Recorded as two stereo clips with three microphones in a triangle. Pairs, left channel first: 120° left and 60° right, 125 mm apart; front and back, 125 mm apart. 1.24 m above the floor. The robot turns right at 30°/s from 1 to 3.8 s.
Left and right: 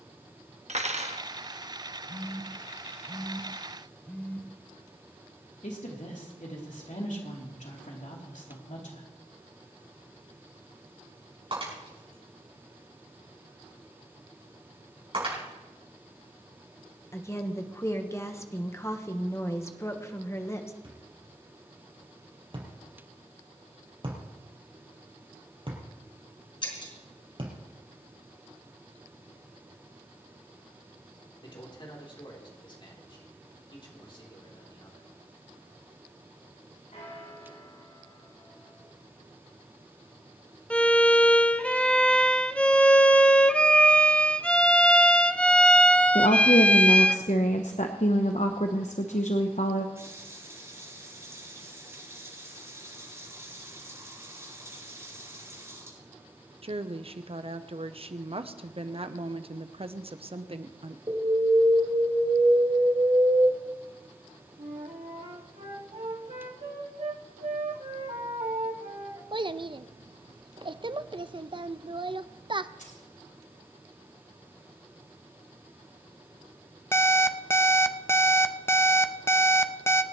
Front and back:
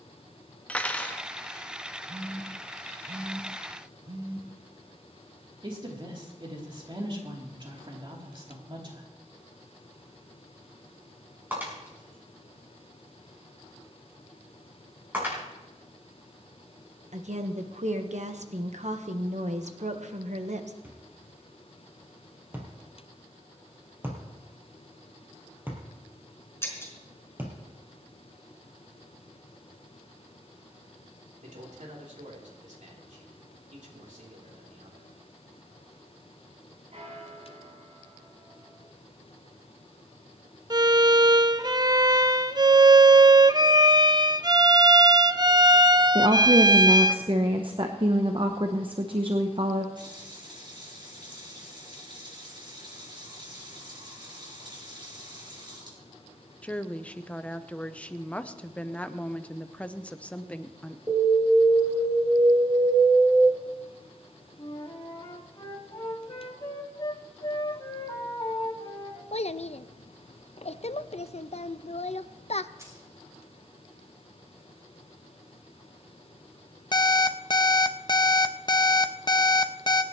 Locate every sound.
0.7 s cutlery clinking: 80° right, 1.0 m; by 1.2 s 70° right, 1.0 m
2.1 s a phone buzzing: 140° left, 1.2 m; by 4.5 s 170° right, 1.2 m
5.6 s a woman speaking: 130° left, 3.5 m
11.5 s breaking glass: 105° right, 6.5 m
17.1 s a woman speaking: 175° right, 1.2 m
20.8 s a thud: 105° right, 4 m
26.6 s breaking glass: 70° left, 4 m
31.4 s a man speaking: 170° left, 3.5 m
36.9 s a bell: 150° left, 6 m
40.7 s a violin: 170° right, 0.5 m
46.1 s a woman speaking: 135° left, 0.9 m
50.0 s a running tap: 130° right, 8.5 m
56.6 s a woman speaking: 80° right, 0.8 m
61.1 s an alarm: 115° right, 6.5 m
64.6 s a flute: 55° right, 2 m
69.3 s a child speaking: 15° right, 0.5 m
72.8 s keys jangling: 115° left, 3.5 m
76.9 s an alarm clock: 50° left, 0.7 m